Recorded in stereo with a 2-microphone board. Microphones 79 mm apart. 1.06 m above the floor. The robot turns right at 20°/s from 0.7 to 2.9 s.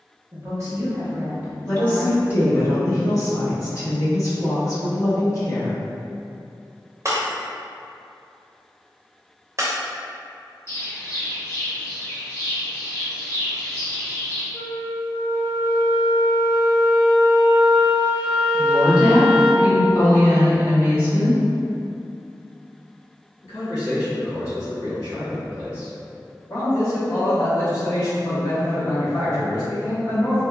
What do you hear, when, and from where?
0.3 s a woman speaking: 40° right, 1.1 m; by 2.6 s straight ahead, 1.1 m
1.6 s a woman speaking: 20° left (ahead or behind), 1.1 m; by 5.8 s 45° left (ahead or behind), 1.1 m
7.0 s breaking glass: 40° right (ahead or behind), 0.5 m
10.7 s a bird: 40° left (ahead or behind), 1.2 m
14.5 s a flute: 15° left (ahead or behind), 0.5 m
18.5 s a woman speaking: 50° left (ahead or behind), 1.9 m
23.4 s a man speaking: 55° left (ahead or behind), 2.0 m
26.5 s a man speaking: 45° left (ahead or behind), 1.0 m